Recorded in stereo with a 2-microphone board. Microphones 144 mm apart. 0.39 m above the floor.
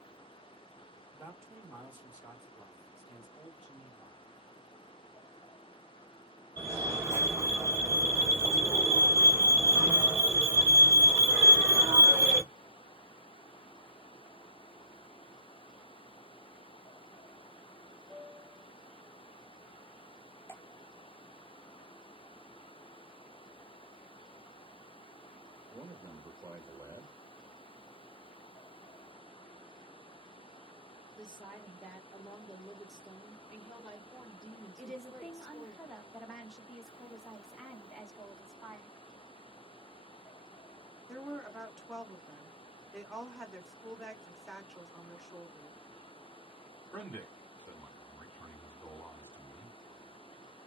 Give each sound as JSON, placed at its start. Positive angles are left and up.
{"t": 1.1, "sound": "a man speaking", "side_deg": -20, "distance_m": 1.1}
{"t": 6.6, "sound": "a fire alarm", "side_deg": -15, "distance_m": 1.8}
{"t": 18.1, "sound": "a piano", "side_deg": -5, "distance_m": 1.1}
{"t": 20.5, "sound": "dripping", "side_deg": 15, "distance_m": 0.6}
{"t": 25.7, "sound": "a man speaking", "side_deg": -20, "distance_m": 0.8}
{"t": 31.1, "sound": "a woman speaking", "side_deg": 0, "distance_m": 1.0}
{"t": 34.8, "sound": "a woman speaking", "side_deg": -5, "distance_m": 0.8}
{"t": 41.1, "sound": "a woman speaking", "side_deg": 0, "distance_m": 0.8}
{"t": 46.9, "sound": "a man speaking", "side_deg": 15, "distance_m": 1.1}